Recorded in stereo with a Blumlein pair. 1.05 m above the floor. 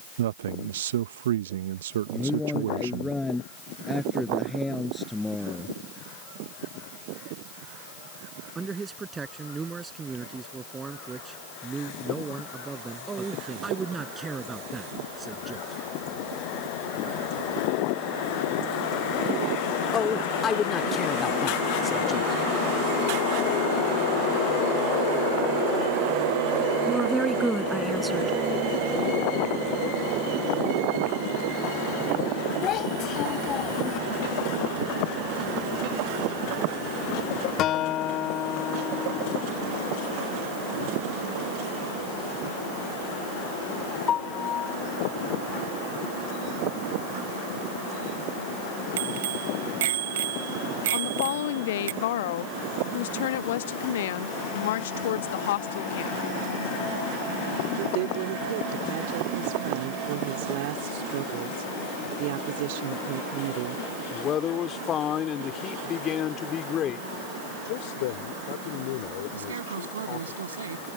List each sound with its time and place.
0.2 s a man speaking: 60° right
2.1 s a man speaking: 5° left
8.6 s a man speaking: 15° right
13.1 s a man speaking: 15° right
19.9 s a man speaking: 20° left
26.9 s a woman speaking: 10° right
32.6 s a child speaking: 35° left
37.6 s a guitar: 30° left
44.1 s a piano: 25° left
49.0 s a bicycle bell: 55° right
50.9 s a woman speaking: 55° left
57.8 s a woman speaking: 50° right
64.1 s a man speaking: 30° left
67.7 s a man speaking: 50° left
69.3 s a man speaking: 65° right